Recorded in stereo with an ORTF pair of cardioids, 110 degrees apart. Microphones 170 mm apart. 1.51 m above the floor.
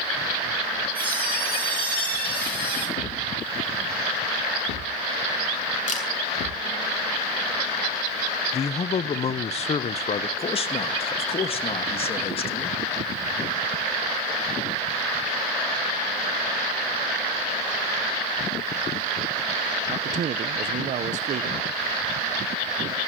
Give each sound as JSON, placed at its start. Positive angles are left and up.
{"t": 0.9, "sound": "a squeak", "azimuth_deg": 10, "distance_m": 10.0}
{"t": 3.0, "sound": "a thud", "azimuth_deg": 70, "distance_m": 7.5}
{"t": 5.9, "sound": "a camera shutter", "azimuth_deg": 45, "distance_m": 7.0}
{"t": 8.5, "sound": "a man speaking", "azimuth_deg": 40, "distance_m": 1.2}
{"t": 10.4, "sound": "a man speaking", "azimuth_deg": 35, "distance_m": 1.9}
{"t": 19.9, "sound": "a man speaking", "azimuth_deg": -45, "distance_m": 0.9}